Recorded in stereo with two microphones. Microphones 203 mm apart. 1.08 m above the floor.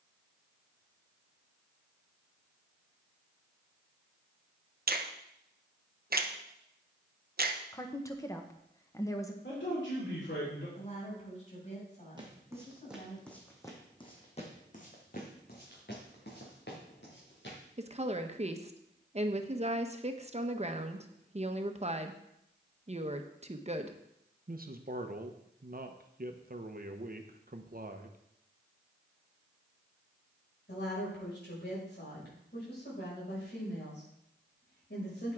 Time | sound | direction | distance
4.9 | a finger snap | 55° right (ahead or behind) | 0.7 m
7.7 | a woman speaking | 15° left (ahead or behind) | 1.1 m
9.4 | a man speaking | 75° left (ahead or behind) | 4 m
10.8 | a woman speaking | 40° left (ahead or behind) | 5.5 m
12.2 | footsteps | 20° right (ahead or behind) | 2.5 m
17.8 | a woman speaking | 35° right (ahead or behind) | 0.9 m
24.5 | a man speaking | 50° right (ahead or behind) | 1.0 m
30.7 | a woman speaking | 70° left (ahead or behind) | 5.5 m